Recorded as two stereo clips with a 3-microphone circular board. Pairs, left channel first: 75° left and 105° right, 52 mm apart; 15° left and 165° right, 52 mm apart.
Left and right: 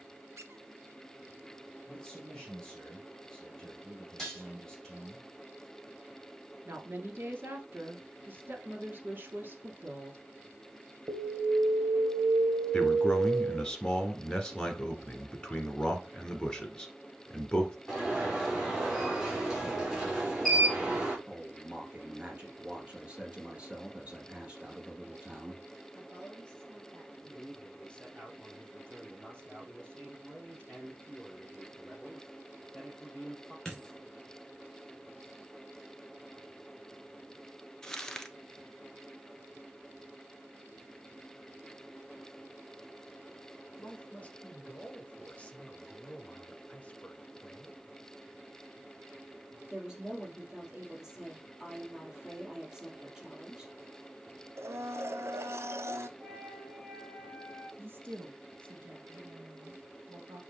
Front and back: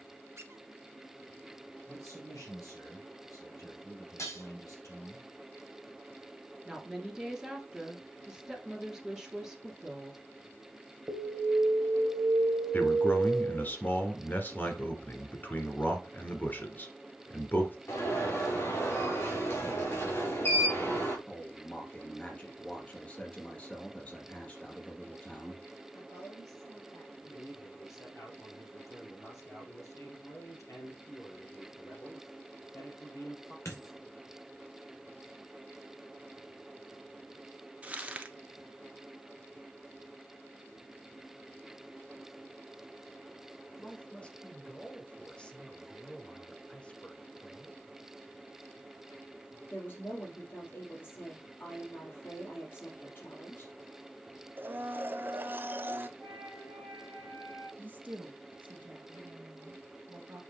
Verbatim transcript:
With submission, sir, said Turkey with his blandest tone. Not many days after, the stepmother's wish was fulfilled. They were growing in a small, nest-like opening between the rock and the bushes, and both... Old mocking magic watch, I said to myself as I passed out of the little town. I've always said that. He immediately set out on his return to Moscow in a state of rage and fury against the rebels, that it would be impossible. Life must be dull for a single girl on her iceberg planet. There was no one who felt able to say, I am not afraid, I accept the challenge. Be still, said Captain Marion, more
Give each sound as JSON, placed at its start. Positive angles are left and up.
{"t": 0.4, "sound": "a squeak", "azimuth_deg": -135, "distance_m": 0.9}
{"t": 1.9, "sound": "a man speaking", "azimuth_deg": -5, "distance_m": 3.5}
{"t": 4.2, "sound": "dishes clattering", "azimuth_deg": -10, "distance_m": 4.0}
{"t": 6.7, "sound": "a woman speaking", "azimuth_deg": -90, "distance_m": 2.0}
{"t": 11.1, "sound": "an alarm", "azimuth_deg": -105, "distance_m": 2.0}
{"t": 12.7, "sound": "a man speaking", "azimuth_deg": 5, "distance_m": 1.6}
{"t": 17.9, "sound": "an alarm", "azimuth_deg": -20, "distance_m": 4.5}
{"t": 21.3, "sound": "a man speaking", "azimuth_deg": -45, "distance_m": 2.5}
{"t": 25.9, "sound": "a woman speaking", "azimuth_deg": 0, "distance_m": 4.0}
{"t": 27.3, "sound": "a man speaking", "azimuth_deg": 0, "distance_m": 4.5}
{"t": 33.6, "sound": "a dropped coin", "azimuth_deg": -10, "distance_m": 3.0}
{"t": 37.8, "sound": "crumpling", "azimuth_deg": 145, "distance_m": 0.9}
{"t": 43.8, "sound": "a man speaking", "azimuth_deg": 55, "distance_m": 1.2}
{"t": 49.7, "sound": "a woman speaking", "azimuth_deg": -30, "distance_m": 3.5}
{"t": 54.6, "sound": "a blender", "azimuth_deg": -125, "distance_m": 0.5}
{"t": 56.2, "sound": "a flute", "azimuth_deg": -15, "distance_m": 3.0}
{"t": 57.8, "sound": "a woman speaking", "azimuth_deg": -130, "distance_m": 2.0}